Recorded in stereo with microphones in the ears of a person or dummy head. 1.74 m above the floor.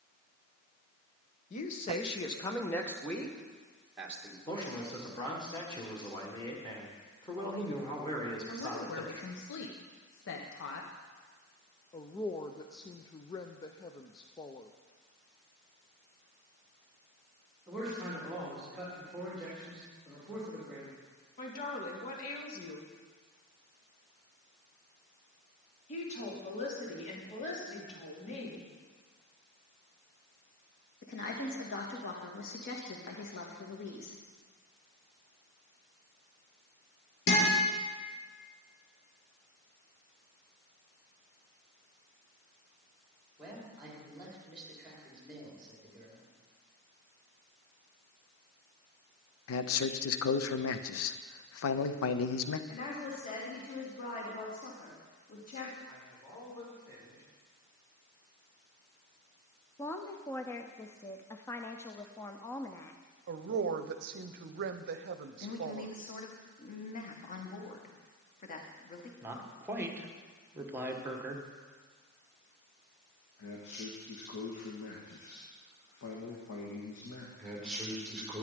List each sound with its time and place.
1.5 s a man speaking: 55° left (ahead or behind), 1.1 m; by 4.4 s 5° right (ahead or behind), 2 m
4.5 s a man speaking: 15° left (ahead or behind), 1.6 m
8.5 s a woman speaking: 75° left (ahead or behind), 1.1 m
11.9 s a woman speaking: 30° left (ahead or behind), 0.6 m
17.7 s a man speaking: centre (ahead or behind), 3 m
21.4 s a woman speaking: 55° left (ahead or behind), 2 m
25.9 s a woman speaking: 45° left (ahead or behind), 3.5 m
31.0 s a woman speaking: 50° left (ahead or behind), 2.5 m
37.3 s a guitar: 75° left (ahead or behind), 5.5 m
43.4 s a man speaking: centre (ahead or behind), 4 m
49.5 s a man speaking: 75° left (ahead or behind), 0.8 m
52.7 s a woman speaking: 35° left (ahead or behind), 2.5 m
55.9 s a man speaking: 25° left (ahead or behind), 5 m
59.8 s a woman speaking: 10° left (ahead or behind), 0.5 m
63.3 s a woman speaking: 55° right (ahead or behind), 0.7 m
65.4 s a woman speaking: 35° left (ahead or behind), 1.7 m
69.2 s a man speaking: 10° right (ahead or behind), 1.6 m
73.4 s a man speaking: 60° left (ahead or behind), 1.6 m
77.4 s a man speaking: 5° left (ahead or behind), 5.5 m